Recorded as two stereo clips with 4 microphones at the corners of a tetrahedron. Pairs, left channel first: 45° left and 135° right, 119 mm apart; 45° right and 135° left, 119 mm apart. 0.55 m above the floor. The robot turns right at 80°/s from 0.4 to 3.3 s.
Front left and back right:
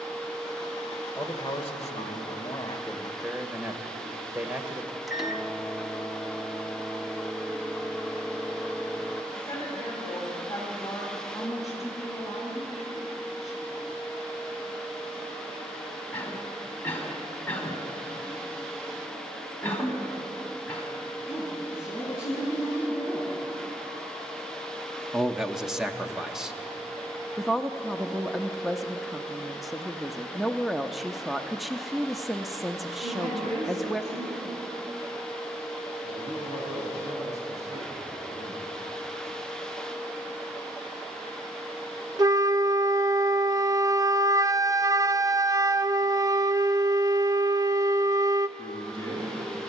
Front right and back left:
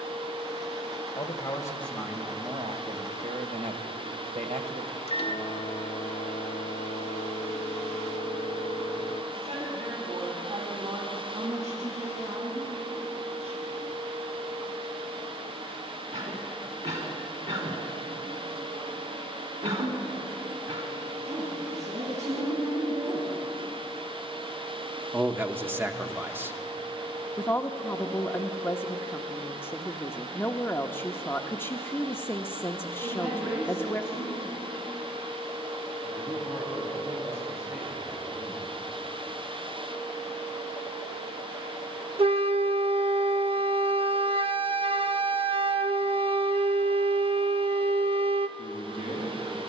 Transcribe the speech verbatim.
All the powers of his mind were more active and clearer than ever. They acted upon Some therefore have remarked how much deeper quality Oh, that was a sacrifice. With all the probable unpleasant accompaniments of the visit, nowhere else, she thought, could she feel the same sense of shelter as where...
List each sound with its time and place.
1.1 s a man speaking: 25° right, 2 m; by 5.0 s 150° left, 2 m
5.1 s a microwave: 45° right, 1.1 m
9.3 s a woman speaking: 120° left, 3.5 m
11.1 s a woman speaking: 135° left, 4 m
16.1 s a cough: 120° left, 5 m
21.3 s a woman speaking: 155° left, 9 m
25.1 s a man speaking: 145° left, 0.9 m
27.4 s a woman speaking: 45° right, 0.8 m
33.0 s a woman speaking: 150° right, 7 m
36.0 s a man speaking: 155° right, 9.5 m
42.2 s a flute: 170° left, 0.7 m
48.6 s a man speaking: 95° right, 5 m